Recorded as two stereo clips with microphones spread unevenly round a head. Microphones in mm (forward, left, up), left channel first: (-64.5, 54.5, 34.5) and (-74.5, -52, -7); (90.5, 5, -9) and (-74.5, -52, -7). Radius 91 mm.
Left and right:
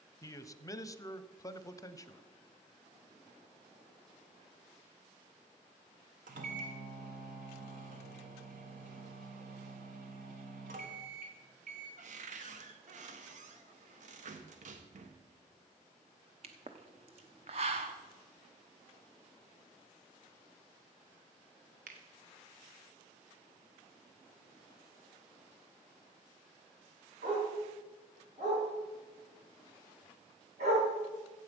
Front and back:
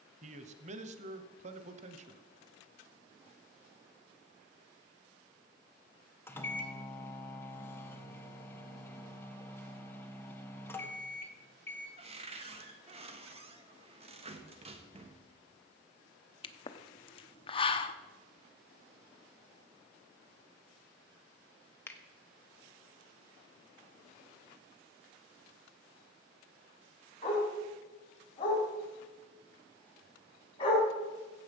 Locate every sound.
0.2 s a man speaking: 145° left, 0.9 m
6.3 s a microwave: 60° right, 1.5 m
12.0 s a cupboard door: 105° right, 1.3 m
16.4 s a pop: 35° right, 0.8 m
21.9 s a finger snap: 55° right, 1.2 m
27.2 s a dog barking: 40° right, 5.5 m